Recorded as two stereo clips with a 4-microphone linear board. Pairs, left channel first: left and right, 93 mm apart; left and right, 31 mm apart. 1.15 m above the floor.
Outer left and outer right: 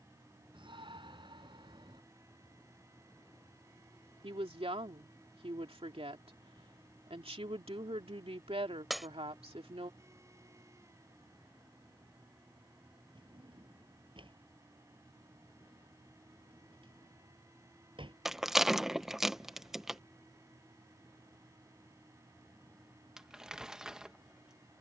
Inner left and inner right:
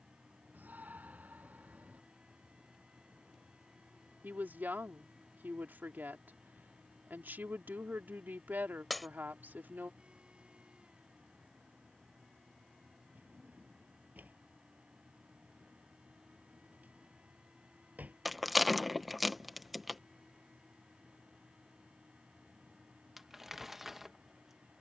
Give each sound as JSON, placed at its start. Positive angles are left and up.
{"t": 0.5, "sound": "a shout", "side_deg": -60}
{"t": 4.2, "sound": "a woman speaking", "side_deg": -85}
{"t": 8.9, "sound": "breaking glass", "side_deg": 0}
{"t": 13.2, "sound": "a drawer", "side_deg": -60}
{"t": 18.2, "sound": "a rattle", "side_deg": -5}
{"t": 23.2, "sound": "crumpling", "side_deg": -5}